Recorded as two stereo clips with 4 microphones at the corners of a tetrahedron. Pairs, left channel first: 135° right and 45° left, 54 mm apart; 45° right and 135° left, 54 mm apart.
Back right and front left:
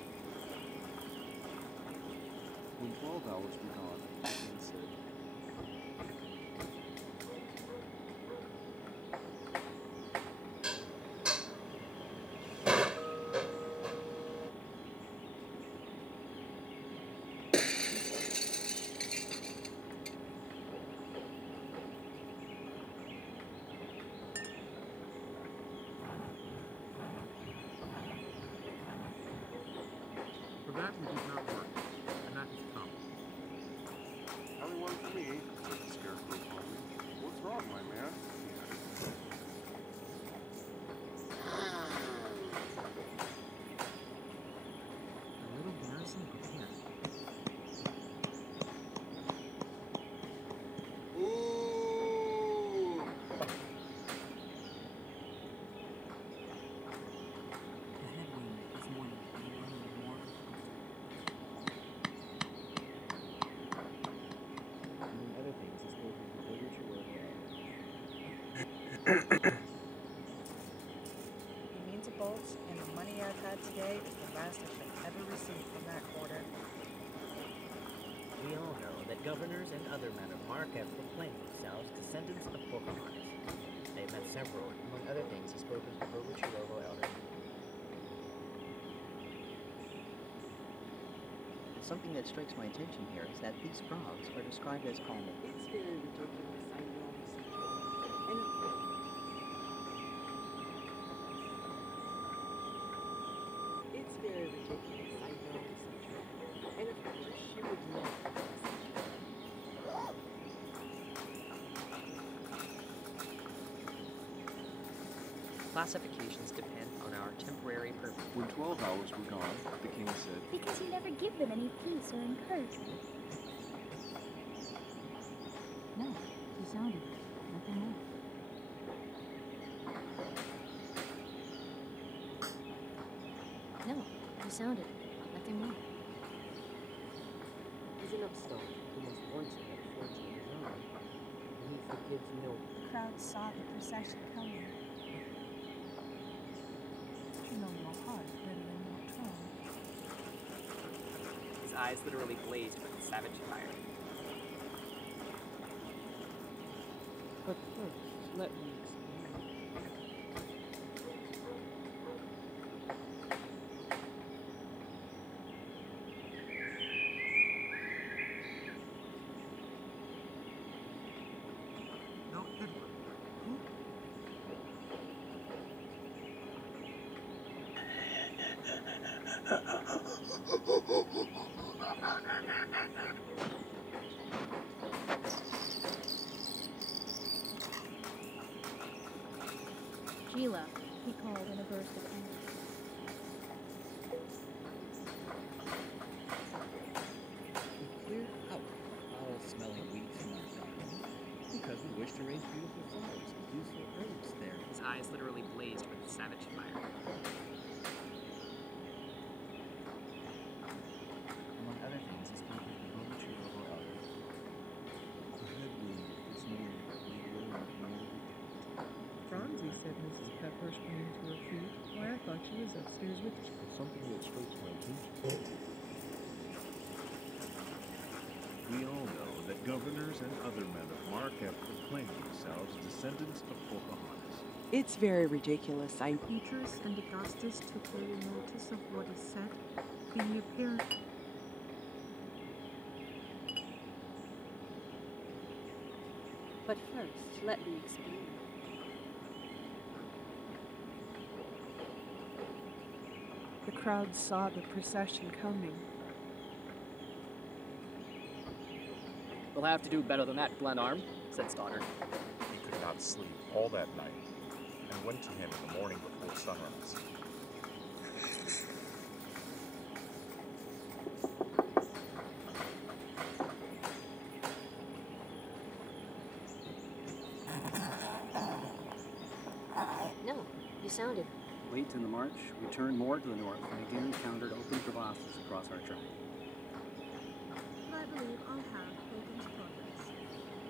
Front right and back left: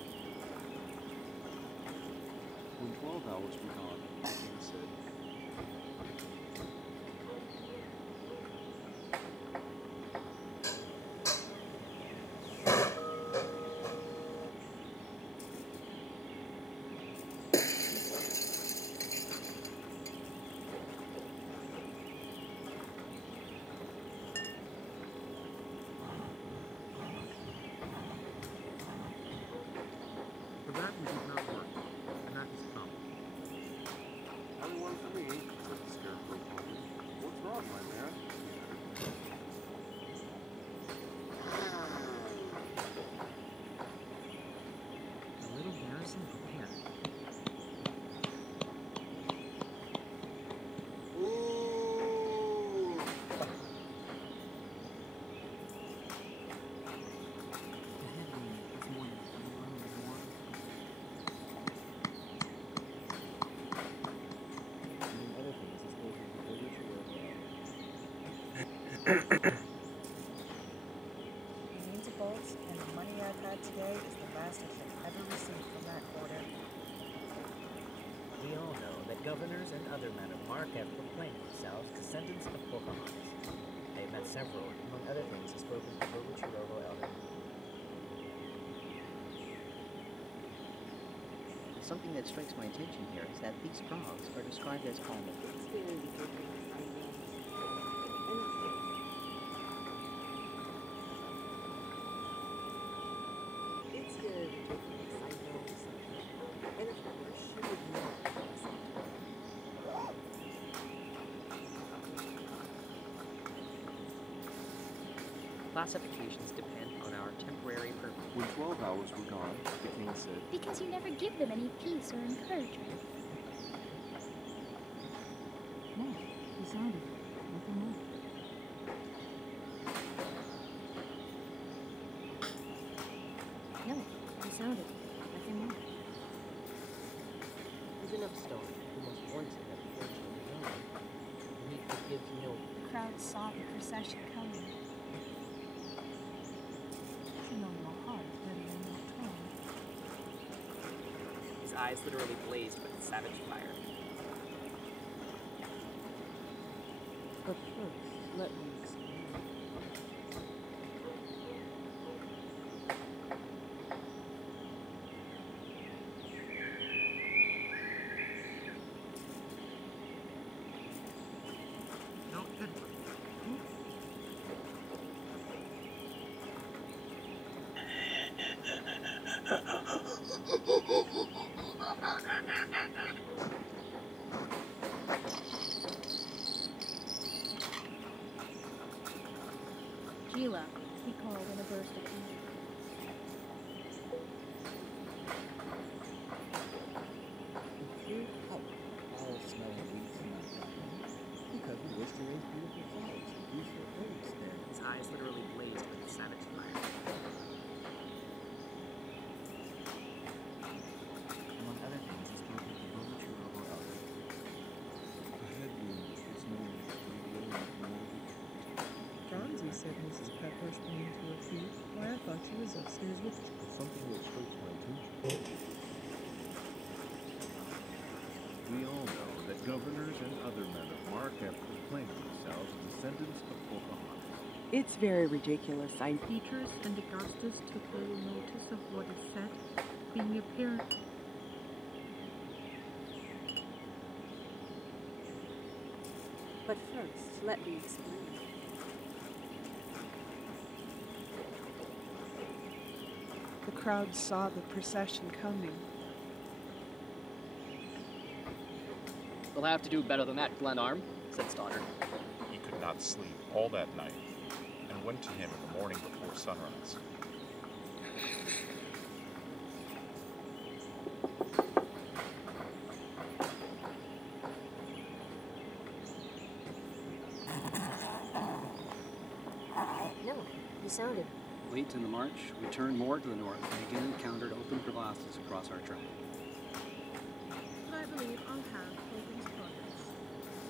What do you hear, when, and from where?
2.8 s a man speaking: 15° left; by 5.0 s 70° left
4.2 s a snare drum: 145° left
10.6 s dishes clattering: 25° right
17.5 s breaking glass: 60° right
24.4 s a clink: straight ahead
26.0 s breathing: 170° left
30.7 s a man speaking: 5° right
34.6 s a man speaking: 145° left
39.0 s a camera shutter: 110° right
41.3 s a blender: 40° right
45.4 s a man speaking: 40° left
47.0 s a clap: 30° left
51.1 s a shout: 125° left
53.4 s a door slam: 75° right
58.0 s a man speaking: 5° left
61.3 s a clap: 30° right
65.1 s a man speaking: straight ahead
68.5 s throat clearing: 175° right
71.7 s a woman speaking: 150° left
78.4 s a man speaking: 5° right
84.8 s a man speaking: 25° right
91.8 s a man speaking: 175° right
95.4 s a woman speaking: 120° left
97.5 s a violin: 15° left
103.9 s a woman speaking: 75° right
109.7 s a zipper: 130° left
115.8 s a man speaking: 10° right
118.3 s a man speaking: 105° left
120.5 s a woman speaking: 50° left
126.0 s a woman speaking: 155° left
132.4 s a snare drum: 30° left
133.8 s a woman speaking: 130° left
138.0 s a woman speaking: 65° left
142.8 s a woman speaking: 135° right
147.3 s a woman speaking: 175° left
151.6 s a man speaking: 95° left
157.5 s a woman speaking: 25° right
166.3 s a bird: 120° left
172.3 s a man speaking: 45° left
177.8 s laughter: 140° right
183.4 s footsteps: 50° right; by 185.2 s 55° right
185.3 s cutlery clinking: 60° left
190.3 s a woman speaking: 85° left
194.1 s a cowbell: straight ahead
197.8 s a man speaking: 140° left
204.7 s a man speaking: 55° right
211.6 s a man speaking: 175° right
215.4 s a man speaking: 60° left
219.3 s a woman speaking: 80° right
223.6 s a man speaking: 100° left
225.2 s a drill: 45° left
228.7 s a man speaking: 120° left
234.7 s a woman speaking: 75° right
236.3 s a woman speaking: 75° left
240.9 s a clink: 105° left
246.7 s a woman speaking: 165° left
253.7 s a woman speaking: 25° left
259.6 s a man speaking: 20° left
262.5 s a man speaking: 150° right
268.0 s a sneeze: 105° right
271.1 s knocking: 110° right
277.5 s a zipper: straight ahead
280.2 s a woman speaking: 65° right
281.7 s a man speaking: 140° right
287.9 s a woman speaking: 45° left